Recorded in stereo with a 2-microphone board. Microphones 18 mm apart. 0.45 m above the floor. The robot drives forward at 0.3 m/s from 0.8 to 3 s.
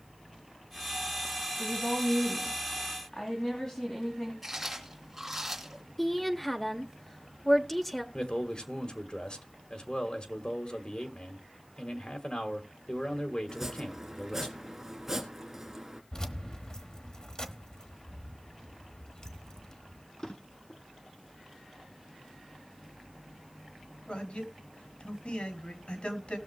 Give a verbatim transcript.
It was all new to me. I had never seen anything. He and Helen were detailed with Ulrich's wounds were dressed, as well as were those of the ape man, and in half an hour they were on their way to the camp for rescue. Rod, you don't be angry. I don't think...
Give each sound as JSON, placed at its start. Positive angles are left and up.
{"t": 1.6, "sound": "a woman speaking", "side_deg": 35, "distance_m": 2.5}
{"t": 4.4, "sound": "chewing", "side_deg": -10, "distance_m": 3.0}
{"t": 6.0, "sound": "a woman speaking", "side_deg": 10, "distance_m": 1.2}
{"t": 8.1, "sound": "a man speaking", "side_deg": 50, "distance_m": 1.8}
{"t": 13.5, "sound": "chopping", "side_deg": -15, "distance_m": 2.0}
{"t": 16.1, "sound": "keys jangling", "side_deg": 35, "distance_m": 1.1}
{"t": 20.2, "sound": "a drawer", "side_deg": 40, "distance_m": 7.0}
{"t": 24.1, "sound": "a man speaking", "side_deg": 60, "distance_m": 2.5}